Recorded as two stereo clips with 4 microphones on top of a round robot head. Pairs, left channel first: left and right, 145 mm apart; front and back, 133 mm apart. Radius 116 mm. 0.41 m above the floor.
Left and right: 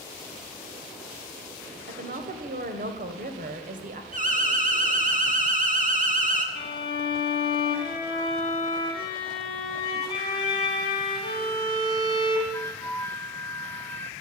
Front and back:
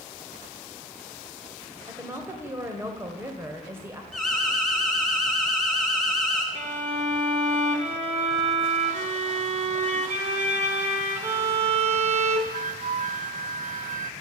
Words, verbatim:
At the mouth of the Orinoco River is the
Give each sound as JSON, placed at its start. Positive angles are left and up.
{"t": 1.9, "sound": "a woman speaking", "azimuth_deg": -105, "distance_m": 2.0}
{"t": 4.1, "sound": "an alarm", "azimuth_deg": -85, "distance_m": 3.0}
{"t": 6.5, "sound": "a violin", "azimuth_deg": 150, "distance_m": 4.0}
{"t": 12.5, "sound": "a flute", "azimuth_deg": 170, "distance_m": 0.7}